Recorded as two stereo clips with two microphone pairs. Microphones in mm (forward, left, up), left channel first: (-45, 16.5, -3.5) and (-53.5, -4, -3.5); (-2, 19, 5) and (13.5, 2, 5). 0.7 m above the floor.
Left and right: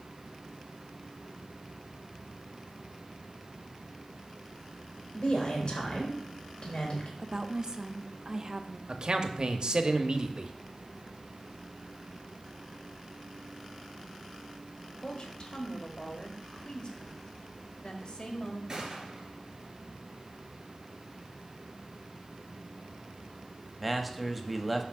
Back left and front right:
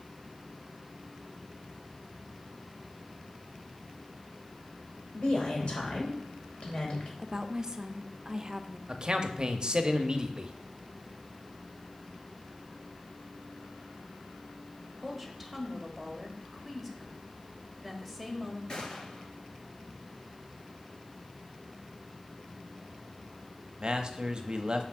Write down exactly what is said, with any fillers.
Be I in time? Demanded. About my son, I have no. A counterpane set in immediately. Hold your tongue, little baller. Queenscombe. And at the same moment. Masters, we left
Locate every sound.
5.1 s a woman speaking: 100° left, 3 m
7.2 s a woman speaking: 90° right, 0.6 m
8.9 s a man speaking: 85° right, 0.8 m
15.0 s a woman speaking: 50° left, 1.5 m
18.7 s a gunshot: 175° right, 2.5 m
23.8 s a man speaking: 25° right, 0.8 m